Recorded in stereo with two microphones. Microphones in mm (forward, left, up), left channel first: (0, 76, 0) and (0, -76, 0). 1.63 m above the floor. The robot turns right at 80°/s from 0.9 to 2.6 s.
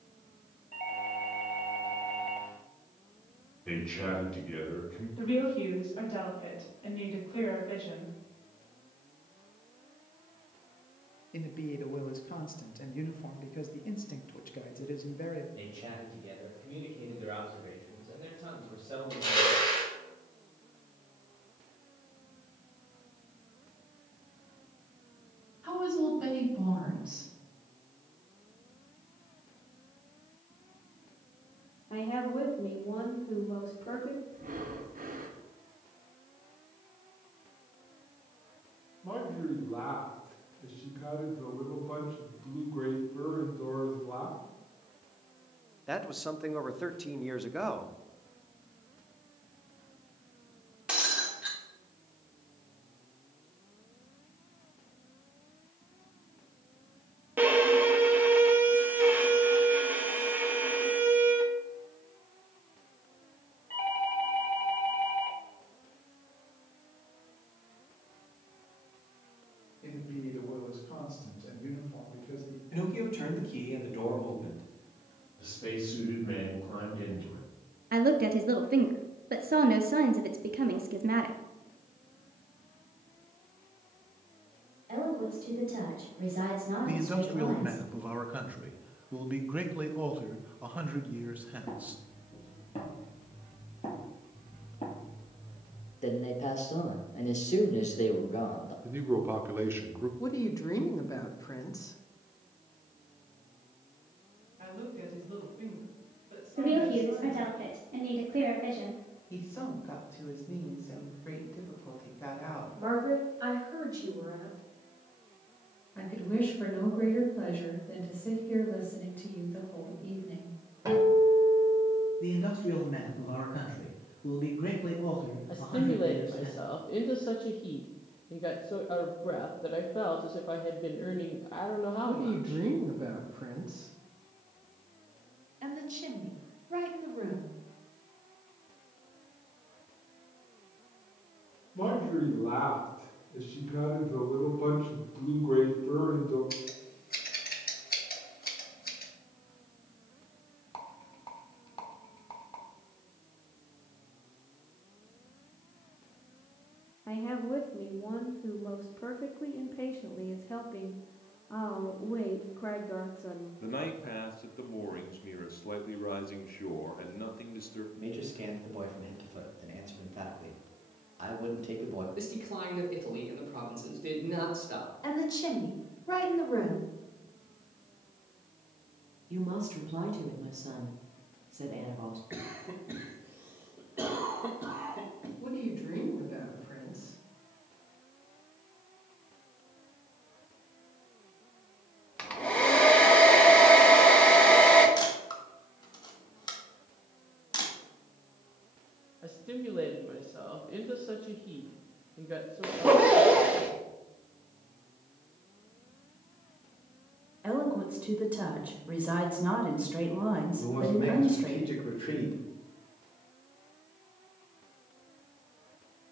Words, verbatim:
They chatted together. The real hues are delicate and need a clearer vision. In a bee, the will is constant and uniform because the instinct which guides it is invariable. They chatted together, communicated their observations, and their tongues were seldom heard. How is Old Betty Barnes? I have with me one who most perfect. Marjorie laughed as she patted the little bunch of blue-gray fur in Dora's lap. That was something over thirteen years ago. In a bee, the will is constant and uniform because the... Pinocchio turned the key and the door opened. A space-suited man climbed into it. I looked at his little finger, but saw no signs of its becoming schismatic. Eloquence to the touch resides not in the industrial map of our country will be greatly altered a hundred years hence. Then they passed on, and as soon as they were gone, the Negro population grew. What are you dreaming about, Prince? I looked at his little finger, but the real hues are delicate and need a clearer vision. He sunk up to his knees and with great difficulty got out. Margaret, I heard you were at. I could wish for no greater pleasure than to sit here listening to you the whole evening. The industrial map of our country will be greatly altered. I stimulated myself into such a heat and got so out of breath that I felt as if I had been earning I don't know how much. What are you dreaming about, Prince? And the chimney, right in the room. Marjorie laughed as she patted the little bunch of blue-gray fur in Dora. I have with me one who most perfectly and patiently is helping. Oh, wait, cried Garthson. The night passed at the moorings near a slightly rising shore, and nothing disturbed. Major scanned the boy from head to foot, then answered emphatically, I wouldn't take the boy. This decline of Italy and the provinces did not stop. And the chimney, right in the room. You must reply to it, my son, said Annabot. What are you dreaming about, Prince? I stimulated myself into such a heat and got so Eloquence to the touch resides not in straight lines, but in unstraight. Strategic retreat.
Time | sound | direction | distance
0.7 | a doorbell | 70° left | 2 m
3.6 | a man speaking | 5° left (ahead or behind) | 3.5 m
5.2 | a woman speaking | 40° left (ahead or behind) | 3 m
11.3 | a man speaking | 65° left (ahead or behind) | 0.8 m
15.6 | a man speaking | 30° right (ahead or behind) | 2 m
19.1 | crushing | 30° left (ahead or behind) | 2.5 m
25.6 | a woman speaking | 5° right (ahead or behind) | 4 m
31.9 | a woman speaking | 45° left (ahead or behind) | 1.5 m
34.3 | breathing | 65° right (ahead or behind) | 0.6 m
39.0 | a man speaking | centre (ahead or behind) | 2 m
45.9 | a man speaking | centre (ahead or behind) | 0.5 m
50.9 | breaking glass | 5° right (ahead or behind) | 1.8 m
57.4 | a violin | 15° right (ahead or behind) | 0.6 m
63.7 | a doorbell | 80° left | 1.4 m
69.8 | a man speaking | 55° left (ahead or behind) | 2 m
72.7 | a man speaking | 70° left (ahead or behind) | 2 m
75.4 | a man speaking | 30° left (ahead or behind) | 3 m
77.9 | a woman speaking | 75° right (ahead or behind) | 0.5 m
84.9 | a woman speaking | 80° right | 3.5 m
86.8 | a man speaking | 10° right (ahead or behind) | 0.8 m
91.3 | footsteps | 20° left (ahead or behind) | 1.9 m
96.0 | a man speaking | 50° left (ahead or behind) | 1.1 m
98.8 | a man speaking | 15° right (ahead or behind) | 0.8 m
100.2 | a woman speaking | 20° left (ahead or behind) | 0.7 m
104.6 | a woman speaking | 55° right (ahead or behind) | 3.5 m
106.6 | a woman speaking | 60° right (ahead or behind) | 1.0 m
109.3 | a woman speaking | 20° left (ahead or behind) | 1.9 m
112.8 | a woman speaking | 25° right (ahead or behind) | 3 m
116.0 | a woman speaking | 10° left (ahead or behind) | 2.5 m
120.8 | a guitar | 25° right (ahead or behind) | 2 m
122.2 | a man speaking | 65° left (ahead or behind) | 1.0 m
125.5 | a woman speaking | 30° left (ahead or behind) | 0.6 m
132.1 | a woman speaking | 30° right (ahead or behind) | 0.7 m
135.6 | a woman speaking | 55° right (ahead or behind) | 1.2 m
141.8 | a man speaking | 60° left (ahead or behind) | 1.9 m
146.5 | scissors | 80° left | 1.0 m
150.7 | a rattle | 35° left (ahead or behind) | 1.0 m
157.1 | a woman speaking | 15° left (ahead or behind) | 0.6 m
163.6 | a man speaking | 75° left (ahead or behind) | 0.7 m
167.9 | a man speaking | 50° right (ahead or behind) | 1.5 m
172.2 | a man speaking | 65° right (ahead or behind) | 1.9 m
175.0 | a woman speaking | 25° left (ahead or behind) | 1.7 m
179.3 | a woman speaking | 50° right (ahead or behind) | 0.9 m
182.3 | a cough | 15° right (ahead or behind) | 1.8 m
185.4 | a woman speaking | 80° left | 3 m
192.2 | a hair dryer | 10° left (ahead or behind) | 1.0 m
195.0 | a camera shutter | 25° left (ahead or behind) | 1.1 m
199.2 | a woman speaking | 10° right (ahead or behind) | 0.8 m
202.6 | a zipper | 10° right (ahead or behind) | 1.0 m
207.4 | a woman speaking | 10° right (ahead or behind) | 1.6 m
210.6 | a man speaking | 35° left (ahead or behind) | 1.8 m